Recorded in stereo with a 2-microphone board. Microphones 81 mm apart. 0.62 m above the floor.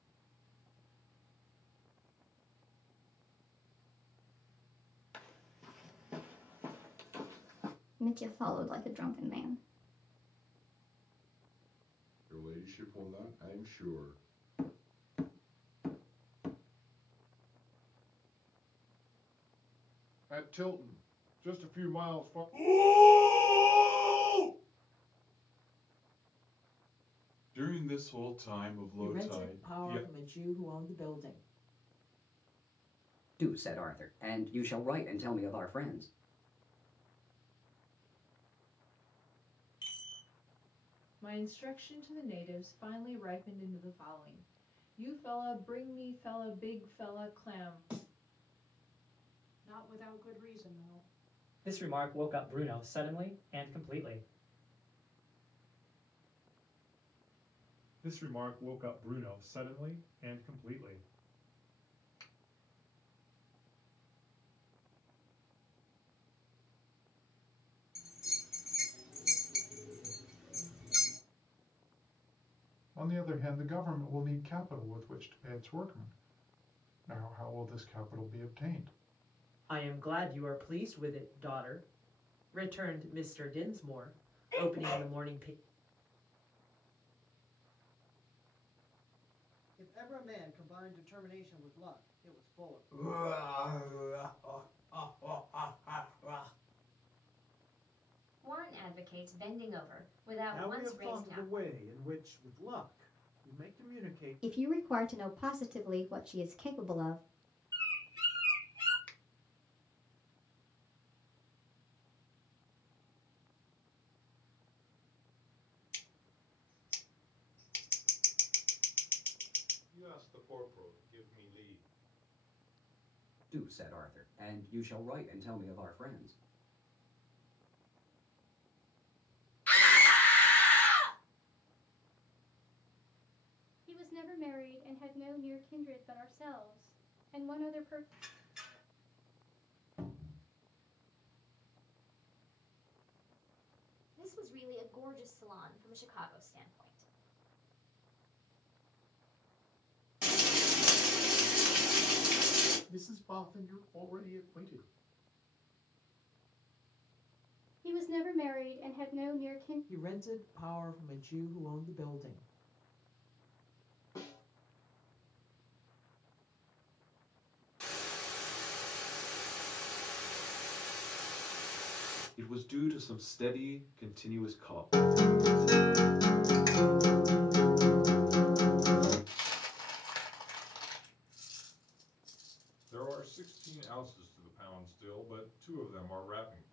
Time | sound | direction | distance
5.1 | footsteps | 15° left (ahead or behind) | 0.7 m
8.0 | a woman speaking | 15° right (ahead or behind) | 0.8 m
12.3 | a man speaking | 55° right (ahead or behind) | 1.0 m
14.6 | footsteps | 15° left (ahead or behind) | 0.7 m
20.3 | a man speaking | 20° right (ahead or behind) | 0.7 m
22.5 | a scream | 25° left (ahead or behind) | 1.2 m
27.6 | a man speaking | 20° left (ahead or behind) | 1.0 m
29.0 | a woman speaking | 30° left (ahead or behind) | 0.9 m
33.4 | a man speaking | 25° left (ahead or behind) | 0.6 m
39.8 | a chime | 75° left (ahead or behind) | 0.6 m
41.2 | a woman speaking | 25° left (ahead or behind) | 1.1 m
47.9 | a snare drum | 15° right (ahead or behind) | 1.4 m
49.6 | a woman speaking | centre (ahead or behind) | 1.4 m
51.6 | a man speaking | 35° right (ahead or behind) | 1.2 m
58.0 | a man speaking | 30° right (ahead or behind) | 0.7 m
62.2 | a finger snap | 55° left (ahead or behind) | 1.1 m
68.0 | a bell | 5° right (ahead or behind) | 0.7 m
73.0 | a man speaking | 10° right (ahead or behind) | 1.2 m
79.7 | a woman speaking | 20° right (ahead or behind) | 1.2 m
84.5 | a sneeze | 45° left (ahead or behind) | 0.8 m
89.8 | a man speaking | centre (ahead or behind) | 0.9 m
92.9 | laughter | 20° left (ahead or behind) | 1.1 m
98.4 | a woman speaking | 60° right (ahead or behind) | 1.4 m
100.5 | a man speaking | 45° right (ahead or behind) | 1.0 m
104.4 | a woman speaking | 10° right (ahead or behind) | 0.8 m
107.7 | a bird | 55° right (ahead or behind) | 1.5 m
109.1 | a finger snap | 20° left (ahead or behind) | 0.5 m
115.9 | scissors | 30° left (ahead or behind) | 0.7 m
119.9 | a man speaking | 65° right (ahead or behind) | 1.2 m
123.5 | a man speaking | 35° right (ahead or behind) | 1.2 m
129.7 | a scream | 25° left (ahead or behind) | 0.7 m
133.9 | a woman speaking | 15° right (ahead or behind) | 0.8 m
138.1 | a squeak | 10° right (ahead or behind) | 0.5 m
140.0 | a cupboard door | 30° right (ahead or behind) | 0.6 m
144.2 | a woman speaking | 35° right (ahead or behind) | 1.0 m
150.2 | frying | 15° right (ahead or behind) | 1.5 m
152.9 | a man speaking | 20° left (ahead or behind) | 1.1 m
157.8 | a woman speaking | 35° right (ahead or behind) | 0.9 m
159.9 | a woman speaking | 35° left (ahead or behind) | 0.6 m
164.2 | a snare drum | 45° left (ahead or behind) | 1.4 m
167.8 | a hiss | 10° left (ahead or behind) | 1.2 m
172.4 | a man speaking | 10° left (ahead or behind) | 1.3 m
174.9 | a guitar | 65° left (ahead or behind) | 0.5 m
179.3 | a dropped coin | 75° left (ahead or behind) | 0.8 m
182.9 | a man speaking | 45° left (ahead or behind) | 1.3 m